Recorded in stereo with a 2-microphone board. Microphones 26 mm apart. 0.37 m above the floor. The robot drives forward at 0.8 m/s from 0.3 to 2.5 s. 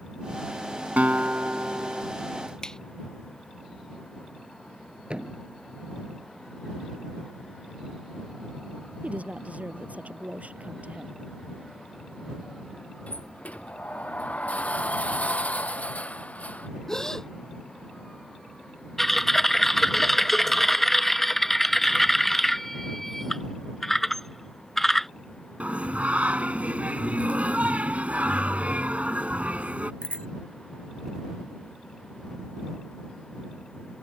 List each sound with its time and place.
1.0 s a guitar: 75° right (ahead or behind); by 2.1 s 70° right (ahead or behind)
2.6 s a finger snap: 25° left (ahead or behind)
5.1 s a thud: 40° right (ahead or behind)
9.0 s a woman speaking: 70° right (ahead or behind)
13.1 s a sliding door: 65° left (ahead or behind)
16.9 s a gasp: 15° left (ahead or behind)
19.0 s typing on a keyboard: 10° left (ahead or behind)
25.6 s singing: 65° right (ahead or behind)
30.0 s a bicycle bell: 50° left (ahead or behind)